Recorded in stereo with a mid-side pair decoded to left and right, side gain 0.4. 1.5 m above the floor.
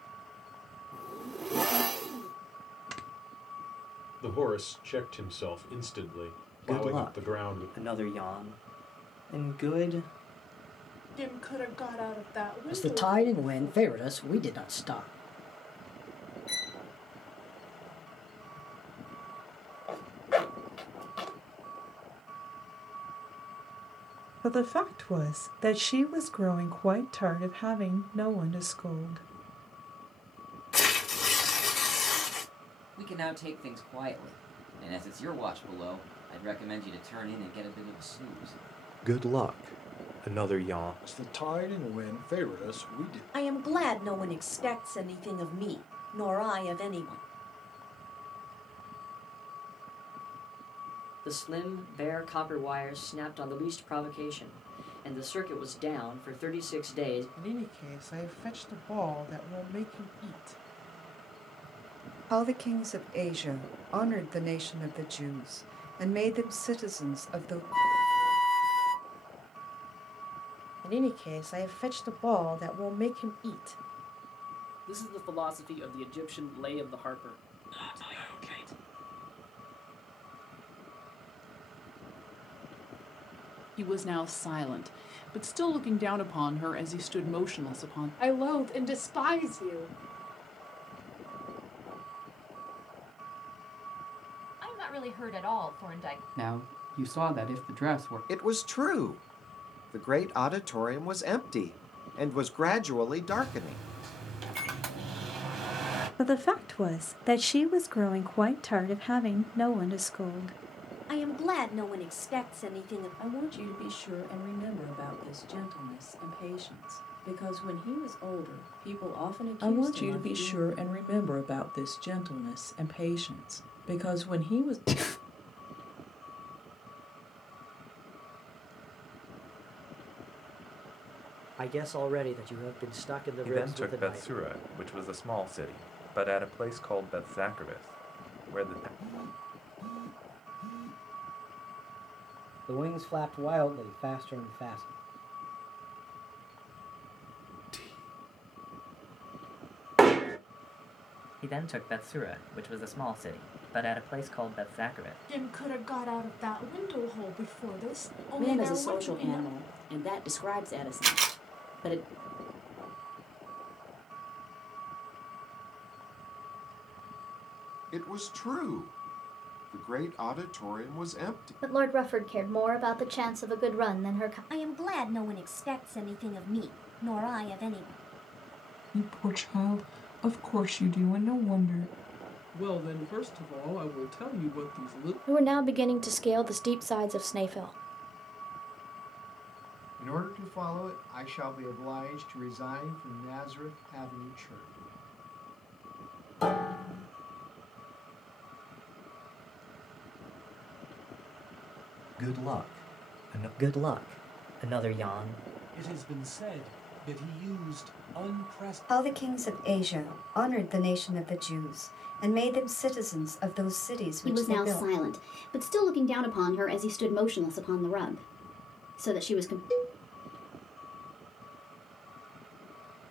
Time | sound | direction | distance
0.9 | a zipper | 35° right | 0.5 m
2.9 | snoring | 60° right | 0.5 m
4.2 | a man speaking | 50° left | 1.1 m
6.7 | a man speaking | 50° left | 0.7 m
11.2 | a woman speaking | 50° left | 1.2 m
12.7 | a man speaking | 70° left | 0.5 m
16.5 | a violin | 60° left | 1.2 m
19.9 | a zipper | 50° left | 1.2 m
24.4 | a woman speaking | 30° right | 0.7 m
30.7 | tearing paper | 65° left | 1.1 m
33.0 | a man speaking | 65° right | 1.1 m
39.0 | a man speaking | 20° right | 0.5 m
41.0 | a man speaking | 70° left | 0.6 m
43.3 | a woman speaking | 40° left | 1.0 m
51.2 | a man speaking | 65° left | 0.9 m
57.4 | a woman speaking | 10° left | 0.8 m
62.3 | a woman speaking | 50° right | 0.8 m
67.7 | a flute | 5° left | 0.7 m
70.8 | a woman speaking | 25° left | 0.8 m
74.9 | a man speaking | 65° left | 0.8 m
77.7 | whispering | 40° left | 1.3 m
83.8 | a woman speaking | 40° left | 0.6 m
88.2 | a woman speaking | 50° left | 1.0 m
94.6 | a woman speaking | 45° left | 1.3 m
96.4 | a man speaking | 55° right | 0.9 m
98.3 | a man speaking | 55° left | 0.5 m
103.3 | a microwave | 70° right | 1.0 m
106.2 | a woman speaking | 20° left | 0.5 m
111.1 | a woman speaking | 50° left | 0.8 m
113.2 | a woman speaking | 70° left | 1.2 m
119.6 | a woman speaking | 30° left | 0.9 m
124.9 | breathing | 40° left | 0.6 m
131.6 | a man speaking | 45° right | 0.6 m
133.4 | a man speaking | straight ahead | 0.7 m
139.0 | a phone buzzing | 60° left | 1.1 m
142.7 | a man speaking | 35° right | 0.7 m
147.7 | whispering | 60° left | 1.0 m
150.0 | hammering | 35° right | 0.6 m
151.4 | a man speaking | 20° left | 0.9 m
155.3 | a woman speaking | 40° left | 1.3 m
158.4 | a woman speaking | 45° left | 0.9 m
161.0 | a camera shutter | 65° right | 0.9 m
167.9 | a man speaking | 25° left | 1.0 m
171.6 | a woman speaking | 55° right | 0.8 m
174.5 | a woman speaking | 5° left | 0.8 m
178.9 | a woman speaking | 45° left | 1.4 m
182.5 | a woman speaking | 40° left | 1.3 m
185.3 | a woman speaking | 35° right | 0.6 m
190.0 | a man speaking | 40° left | 1.3 m
196.4 | a piano | 50° left | 1.2 m
202.2 | a man speaking | 40° left | 1.3 m
203.6 | a man speaking | 50° right | 0.7 m
205.8 | a man speaking | 65° right | 0.9 m
208.9 | a woman speaking | 50° left | 1.2 m
214.2 | a woman speaking | 65° left | 0.9 m
219.7 | a cowbell | 20° left | 0.7 m